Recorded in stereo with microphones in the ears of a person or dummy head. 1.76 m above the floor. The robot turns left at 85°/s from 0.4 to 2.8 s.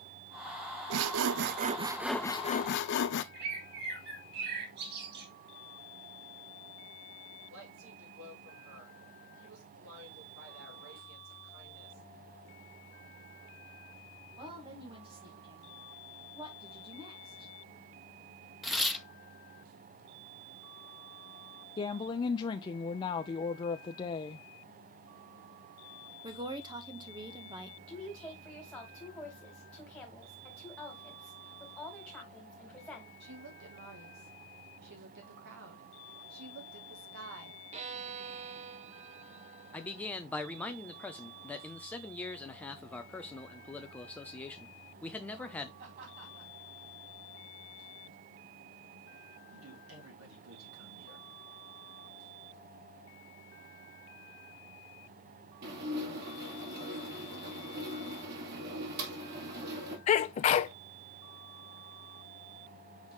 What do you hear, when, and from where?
0.9 s sawing: 75° right, 0.6 m; by 3.2 s 120° left, 0.6 m
3.3 s a bird: 55° right (ahead or behind), 4 m
7.5 s a woman speaking: 80° right, 5 m
14.4 s a woman speaking: 25° right (ahead or behind), 2.5 m
18.6 s tearing paper: 5° left (ahead or behind), 0.9 m
21.8 s a woman speaking: 30° left (ahead or behind), 0.6 m
26.2 s a woman speaking: 25° right (ahead or behind), 1.6 m
27.9 s a woman speaking: centre (ahead or behind), 3 m
33.2 s a woman speaking: 65° right (ahead or behind), 2.5 m
37.7 s a violin: 35° right (ahead or behind), 0.6 m
39.7 s a man speaking: 5° left (ahead or behind), 1.1 m
45.8 s laughter: 45° right (ahead or behind), 4.5 m
49.5 s a man speaking: 85° right, 4 m
55.6 s dishes clattering: 60° right (ahead or behind), 3.5 m
60.1 s a sneeze: 45° left (ahead or behind), 0.6 m